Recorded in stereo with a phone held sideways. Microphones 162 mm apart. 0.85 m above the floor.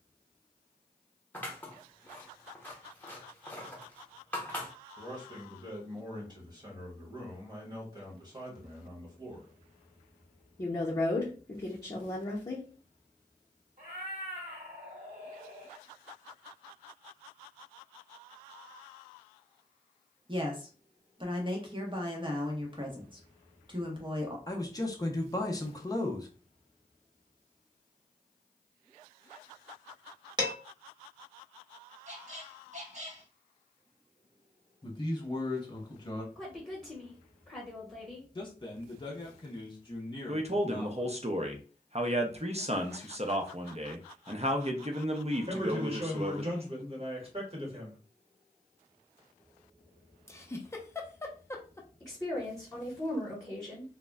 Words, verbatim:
Thrusting the bed more into the center of the room, I knelt down beside the man on the floor. You know the road? Repeated Chauvelin roughly. Yes, but I make hereby a vow in your presence to employ all... I was just going to buy some clothes. With these words, Uncle John... Quite be good to me, cried the old lady. Just then, the dugout canoes drew near. So he told him the whole story, how he had three sons who set off one day, and how he had given them leave to go whithersoever... more judgment than I expected of him. Experience on a former occasion.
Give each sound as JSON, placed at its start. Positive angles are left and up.
{"t": 1.3, "sound": "scissors", "side_deg": 10, "distance_m": 0.9}
{"t": 5.0, "sound": "a man speaking", "side_deg": -25, "distance_m": 1.4}
{"t": 10.6, "sound": "a woman speaking", "side_deg": 30, "distance_m": 0.7}
{"t": 13.8, "sound": "a cat meowing", "side_deg": -50, "distance_m": 1.3}
{"t": 20.3, "sound": "a woman speaking", "side_deg": -30, "distance_m": 0.8}
{"t": 24.5, "sound": "a man speaking", "side_deg": 20, "distance_m": 0.5}
{"t": 30.4, "sound": "dishes clattering", "side_deg": -25, "distance_m": 0.9}
{"t": 32.0, "sound": "a squeak", "side_deg": -50, "distance_m": 1.4}
{"t": 34.8, "sound": "a man speaking", "side_deg": 30, "distance_m": 1.1}
{"t": 36.4, "sound": "a woman speaking", "side_deg": 5, "distance_m": 1.1}
{"t": 38.4, "sound": "a man speaking", "side_deg": 30, "distance_m": 0.5}
{"t": 40.3, "sound": "a man speaking", "side_deg": -40, "distance_m": 0.5}
{"t": 45.5, "sound": "a man speaking", "side_deg": -40, "distance_m": 1.0}
{"t": 50.3, "sound": "a giggle", "side_deg": 15, "distance_m": 0.5}
{"t": 52.0, "sound": "a woman speaking", "side_deg": 15, "distance_m": 1.0}